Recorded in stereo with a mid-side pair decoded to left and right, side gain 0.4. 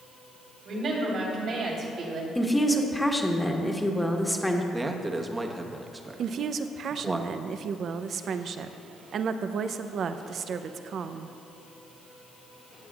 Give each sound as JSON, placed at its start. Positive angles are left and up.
{"t": 0.7, "sound": "a woman speaking", "azimuth_deg": -70, "distance_m": 3.5}
{"t": 2.4, "sound": "a woman speaking", "azimuth_deg": 5, "distance_m": 1.4}
{"t": 4.7, "sound": "a man speaking", "azimuth_deg": -25, "distance_m": 1.2}
{"t": 6.2, "sound": "a woman speaking", "azimuth_deg": -60, "distance_m": 0.6}